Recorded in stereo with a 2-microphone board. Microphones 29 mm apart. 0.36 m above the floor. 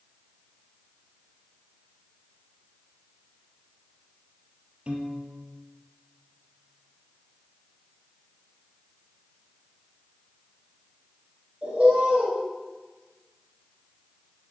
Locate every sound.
4.9 s a piano: 35° right (ahead or behind), 2 m
11.6 s a bird: 30° right (ahead or behind), 6.5 m